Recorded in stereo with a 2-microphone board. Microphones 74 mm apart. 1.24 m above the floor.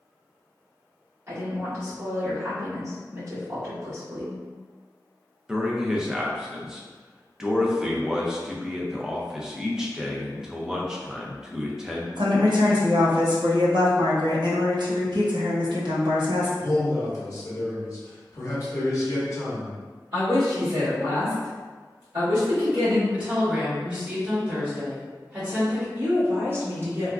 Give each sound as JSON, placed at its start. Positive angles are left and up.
{"t": 1.3, "sound": "a woman speaking", "side_deg": -40, "distance_m": 1.9}
{"t": 5.5, "sound": "a man speaking", "side_deg": -5, "distance_m": 0.6}
{"t": 12.2, "sound": "a woman speaking", "side_deg": -80, "distance_m": 0.8}
{"t": 16.6, "sound": "a man speaking", "side_deg": 45, "distance_m": 1.2}
{"t": 20.1, "sound": "a man speaking", "side_deg": -55, "distance_m": 2.0}
{"t": 23.1, "sound": "a woman speaking", "side_deg": -15, "distance_m": 1.6}
{"t": 25.9, "sound": "a woman speaking", "side_deg": -30, "distance_m": 1.1}